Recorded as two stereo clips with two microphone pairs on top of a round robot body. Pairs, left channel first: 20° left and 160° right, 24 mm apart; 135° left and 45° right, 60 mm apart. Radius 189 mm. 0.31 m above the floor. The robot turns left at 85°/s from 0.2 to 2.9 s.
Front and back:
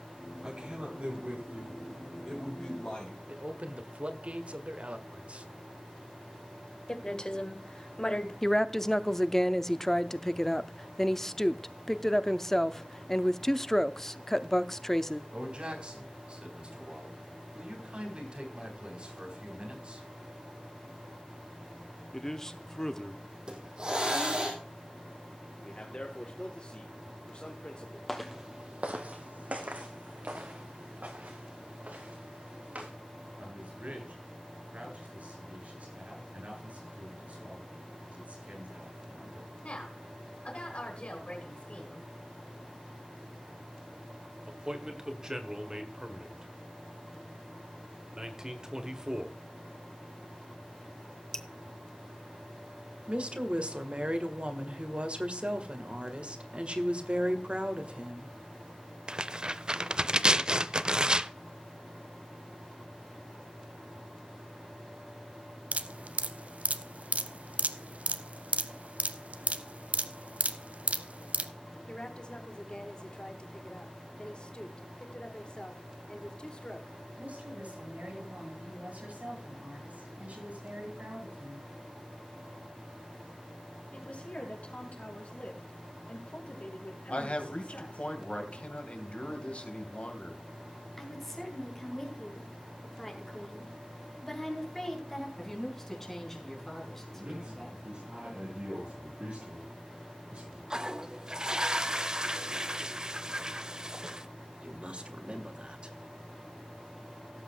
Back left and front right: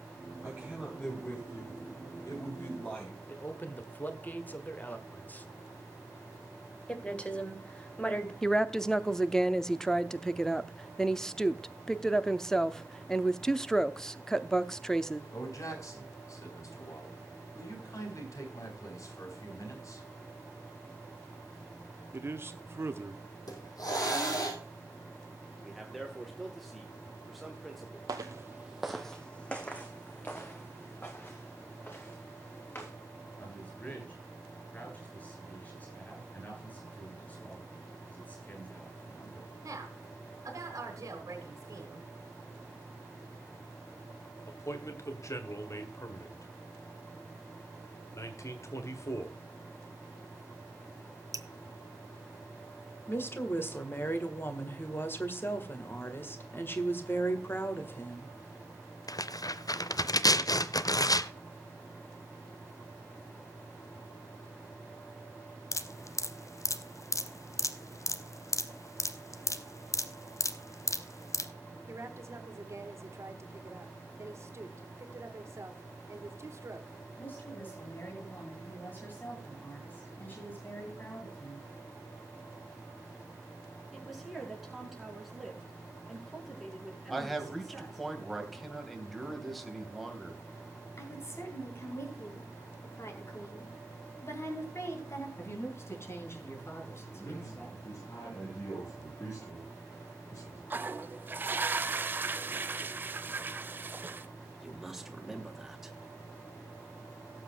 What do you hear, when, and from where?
0.4 s a man speaking: 100° right, 5 m; by 3.2 s 50° left, 5 m
3.3 s a man speaking: 170° right, 1.6 m
6.9 s a woman speaking: 70° left, 2 m
8.4 s a woman speaking: 80° left, 1.0 m
15.3 s a man speaking: 155° left, 4.5 m
22.1 s a man speaking: 40° right, 1.3 m
23.5 s a hiss: 145° left, 3.5 m
25.6 s a man speaking: 50° left, 1.9 m
28.1 s footsteps: 60° right, 0.6 m; by 32.9 s 170° right, 4 m
33.4 s a man speaking: 165° right, 7.5 m
39.6 s a woman speaking: 15° right, 4 m
44.5 s a man speaking: 145° left, 1.7 m
51.3 s dripping: 50° right, 1.0 m
53.1 s a woman speaking: 175° left, 2 m
59.1 s tearing paper: 140° left, 0.6 m
65.7 s dripping: 170° left, 0.5 m
71.9 s a woman speaking: 20° right, 1.9 m
77.2 s a woman speaking: 170° right, 9.5 m
83.9 s a woman speaking: 45° left, 5.5 m
87.1 s a man speaking: 50° left, 2.5 m
91.0 s a woman speaking: 95° left, 4.5 m
95.4 s a man speaking: 95° left, 4 m
97.1 s a man speaking: straight behind, 8.5 m
100.7 s a toilet flushing: 105° right, 0.8 m
104.6 s a man speaking: 130° right, 2 m